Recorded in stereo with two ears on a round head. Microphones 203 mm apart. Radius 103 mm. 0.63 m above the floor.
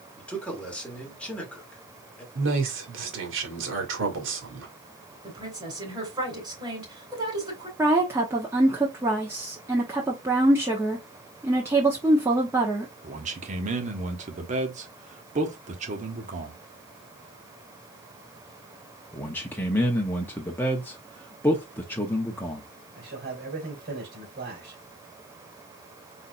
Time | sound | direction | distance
0.2 | a man speaking | 5° left (ahead or behind) | 2 m
2.4 | a man speaking | 55° right (ahead or behind) | 1.9 m
5.2 | a woman speaking | 20° right (ahead or behind) | 3.5 m
7.8 | a woman speaking | 10° right (ahead or behind) | 0.9 m
13.0 | a man speaking | 35° right (ahead or behind) | 1.3 m
19.1 | a man speaking | 10° left (ahead or behind) | 0.7 m
22.9 | a man speaking | 50° right (ahead or behind) | 2.5 m